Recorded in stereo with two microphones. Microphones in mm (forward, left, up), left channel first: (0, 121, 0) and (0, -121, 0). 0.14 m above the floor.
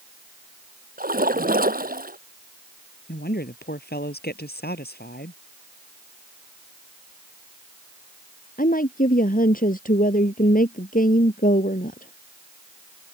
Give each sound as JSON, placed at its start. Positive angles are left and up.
{"t": 1.0, "sound": "a splash", "side_deg": -35}
{"t": 3.1, "sound": "a woman speaking", "side_deg": 40}
{"t": 8.6, "sound": "a woman speaking", "side_deg": 35}